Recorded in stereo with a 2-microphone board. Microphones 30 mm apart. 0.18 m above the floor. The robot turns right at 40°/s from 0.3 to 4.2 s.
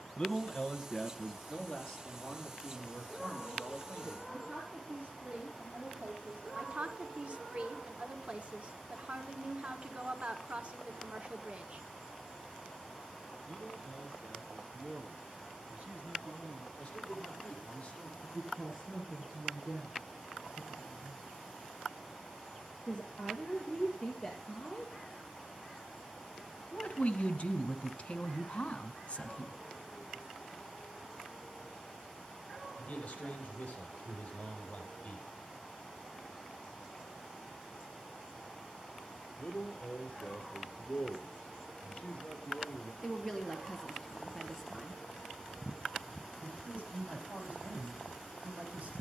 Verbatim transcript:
Little Ella's death was no less than one of being more firmly well acquainted. I talked with these three in other places. I talked with these three in other places, but hardly knew how to go about crossing the commercial bridge. Little Ella's death was mortal, and she is not the only one. I still did not eat on the stove. You can't smoke it until I'm dead. Does either of you think that I? What will you do with the tail you have? Said he. He gave a strange whistle through his long black beak. Little Ella's death was mortal, and she is not the only one. They were really like cousins to me by this time. My father's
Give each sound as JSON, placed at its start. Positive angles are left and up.
{"t": 0.2, "sound": "a man speaking", "side_deg": 30, "distance_m": 1.7}
{"t": 1.5, "sound": "a man speaking", "azimuth_deg": 40, "distance_m": 5.5}
{"t": 4.3, "sound": "a woman speaking", "side_deg": -40, "distance_m": 7.5}
{"t": 6.5, "sound": "a woman speaking", "side_deg": -50, "distance_m": 1.8}
{"t": 13.5, "sound": "a man speaking", "side_deg": -60, "distance_m": 3.5}
{"t": 16.8, "sound": "a man speaking", "side_deg": 35, "distance_m": 8.5}
{"t": 18.2, "sound": "a woman speaking", "side_deg": 5, "distance_m": 4.5}
{"t": 22.9, "sound": "a woman speaking", "side_deg": 20, "distance_m": 3.5}
{"t": 26.7, "sound": "a woman speaking", "side_deg": 50, "distance_m": 1.7}
{"t": 32.8, "sound": "a man speaking", "side_deg": 45, "distance_m": 5.5}
{"t": 39.4, "sound": "a man speaking", "side_deg": 50, "distance_m": 2.5}
{"t": 43.0, "sound": "a woman speaking", "side_deg": 10, "distance_m": 3.5}
{"t": 46.4, "sound": "a man speaking", "side_deg": -50, "distance_m": 8.0}